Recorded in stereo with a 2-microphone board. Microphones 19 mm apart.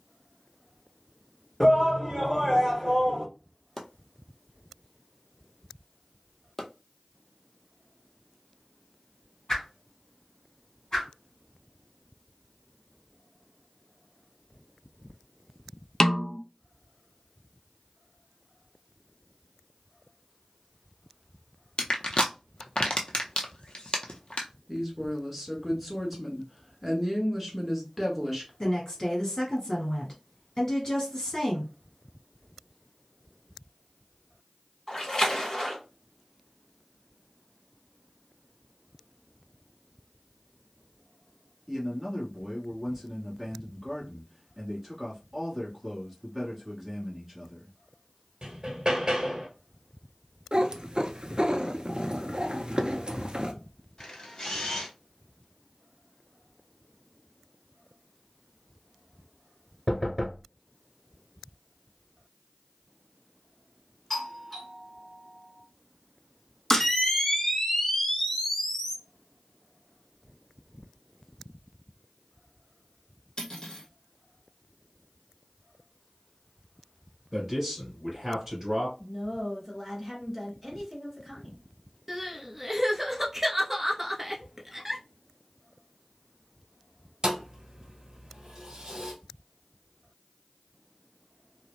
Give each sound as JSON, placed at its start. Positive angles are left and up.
{"t": 1.6, "sound": "a shout", "side_deg": 25, "distance_m": 1.8}
{"t": 3.8, "sound": "chopping", "side_deg": 15, "distance_m": 0.6}
{"t": 9.5, "sound": "a whoosh", "side_deg": 30, "distance_m": 2.0}
{"t": 16.0, "sound": "a snare drum", "side_deg": 35, "distance_m": 0.6}
{"t": 21.8, "sound": "crushing", "side_deg": 65, "distance_m": 0.5}
{"t": 24.7, "sound": "a woman speaking", "side_deg": -5, "distance_m": 1.2}
{"t": 28.6, "sound": "a woman speaking", "side_deg": 35, "distance_m": 1.7}
{"t": 34.9, "sound": "a splash", "side_deg": 30, "distance_m": 1.3}
{"t": 41.7, "sound": "a man speaking", "side_deg": -10, "distance_m": 1.2}
{"t": 48.4, "sound": "hammering", "side_deg": -45, "distance_m": 1.2}
{"t": 50.5, "sound": "a cat meowing", "side_deg": -50, "distance_m": 0.5}
{"t": 54.0, "sound": "a camera shutter", "side_deg": 40, "distance_m": 1.4}
{"t": 59.9, "sound": "knocking", "side_deg": 0, "distance_m": 1.6}
{"t": 64.1, "sound": "a doorbell", "side_deg": 15, "distance_m": 2.0}
{"t": 66.7, "sound": "a camera shutter", "side_deg": 25, "distance_m": 0.8}
{"t": 73.4, "sound": "cutlery clinking", "side_deg": 40, "distance_m": 1.1}
{"t": 77.3, "sound": "a man speaking", "side_deg": -5, "distance_m": 1.8}
{"t": 79.0, "sound": "a woman speaking", "side_deg": 0, "distance_m": 1.6}
{"t": 82.1, "sound": "crying", "side_deg": -15, "distance_m": 0.6}
{"t": 87.2, "sound": "a thud", "side_deg": -40, "distance_m": 1.3}